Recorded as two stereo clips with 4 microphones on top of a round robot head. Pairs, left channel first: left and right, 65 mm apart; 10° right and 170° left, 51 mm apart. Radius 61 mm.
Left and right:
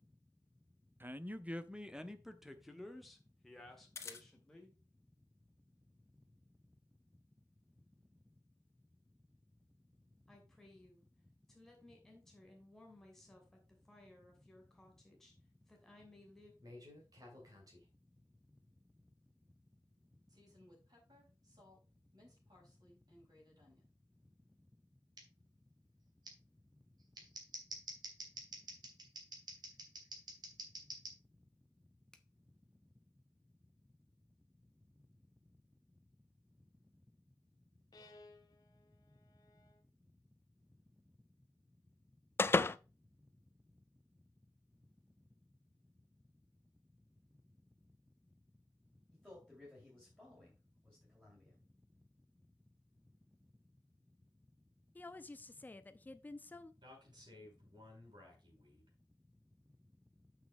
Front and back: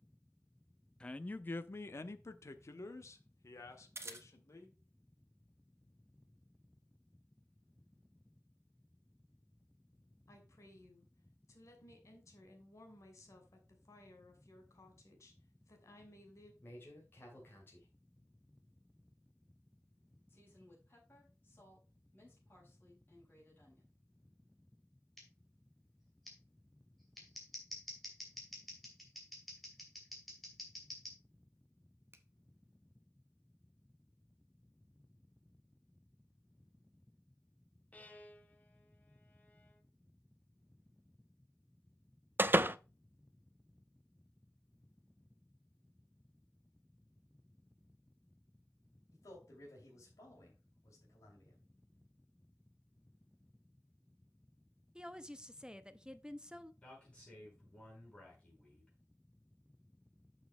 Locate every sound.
1.0 s a man speaking: 65° right, 0.6 m; by 4.8 s 5° left, 2 m
4.0 s a camera shutter: 135° left, 1.4 m
10.3 s a woman speaking: 5° left, 3 m
16.6 s a man speaking: 60° right, 3 m
20.3 s a woman speaking: 65° right, 4.5 m
25.2 s scissors: 100° right, 2.5 m
32.1 s a finger snap: 170° left, 1.2 m
37.9 s a violin: 50° left, 1.1 m
42.4 s a door slam: 135° left, 0.5 m
49.1 s a man speaking: 15° right, 3 m
55.0 s a woman speaking: 115° left, 0.7 m
56.8 s a man speaking: 80° right, 5.5 m